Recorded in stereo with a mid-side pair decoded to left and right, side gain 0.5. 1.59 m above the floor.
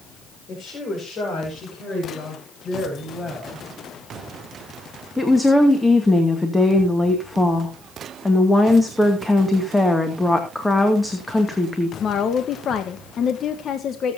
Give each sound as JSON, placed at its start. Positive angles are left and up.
{"t": 0.5, "sound": "a woman speaking", "azimuth_deg": 55, "distance_m": 5.0}
{"t": 5.2, "sound": "a woman speaking", "azimuth_deg": 10, "distance_m": 2.5}
{"t": 12.0, "sound": "a woman speaking", "azimuth_deg": 50, "distance_m": 1.2}